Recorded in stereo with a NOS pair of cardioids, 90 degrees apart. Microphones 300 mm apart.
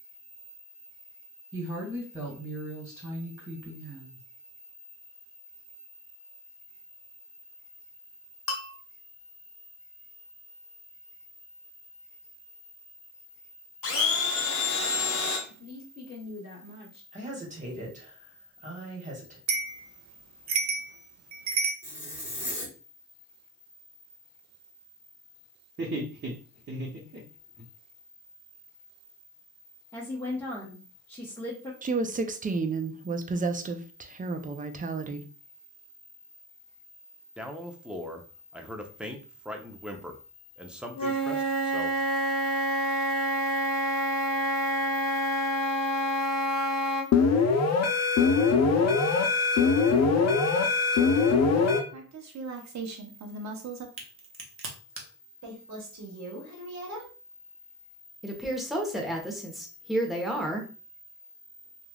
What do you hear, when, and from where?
1.5 s a woman speaking: 10° right, 2 m
8.5 s a bell: 50° left, 0.7 m
13.8 s a blender: 50° left, 1.2 m
15.5 s a woman speaking: 35° left, 1.4 m
17.1 s a woman speaking: 25° right, 1.5 m
19.5 s a bell: 65° right, 0.6 m
21.8 s a zipper: 10° right, 2.0 m
25.8 s laughter: 35° right, 1.0 m
29.9 s a woman speaking: 10° left, 1.3 m
31.8 s a woman speaking: 30° right, 0.5 m
37.4 s a man speaking: 5° right, 0.6 m
41.0 s a flute: 20° left, 1.3 m
47.1 s an alarm: 60° left, 0.7 m
51.9 s a woman speaking: 65° right, 0.9 m
54.0 s a crack: 45° right, 0.9 m
55.4 s a woman speaking: 70° right, 1.2 m
58.2 s a woman speaking: straight ahead, 1.0 m